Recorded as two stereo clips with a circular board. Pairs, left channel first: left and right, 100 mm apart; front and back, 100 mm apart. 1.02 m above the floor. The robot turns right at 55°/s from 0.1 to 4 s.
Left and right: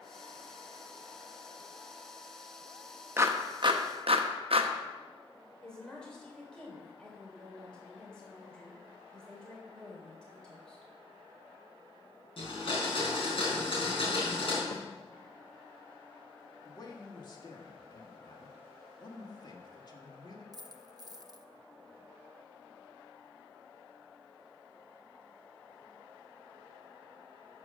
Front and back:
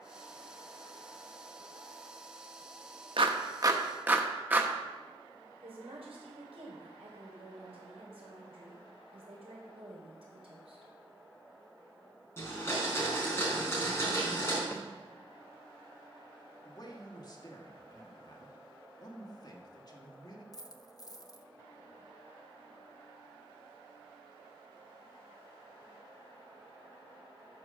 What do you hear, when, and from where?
3.2 s a clap: 155° right, 0.9 m; by 4.7 s 110° right, 0.9 m
5.6 s a woman speaking: 170° left, 3.5 m
12.4 s a blender: 65° left, 4.5 m
14.7 s a snare drum: 65° left, 1.1 m
16.6 s a man speaking: 45° left, 1.7 m
20.5 s a dropped coin: 45° right, 0.5 m